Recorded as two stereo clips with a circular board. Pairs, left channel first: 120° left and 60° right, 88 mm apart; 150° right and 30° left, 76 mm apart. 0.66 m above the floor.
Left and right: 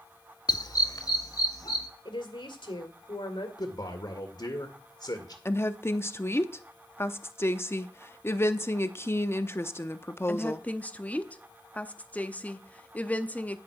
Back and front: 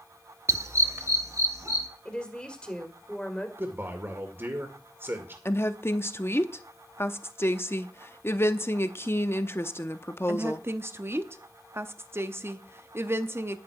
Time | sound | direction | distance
0.5 | a dog barking | 80° left | 0.6 m
2.0 | a woman speaking | 135° left | 1.9 m
3.6 | a man speaking | 85° left | 2 m
5.5 | a woman speaking | 170° left | 0.7 m
10.3 | a woman speaking | 60° left | 0.7 m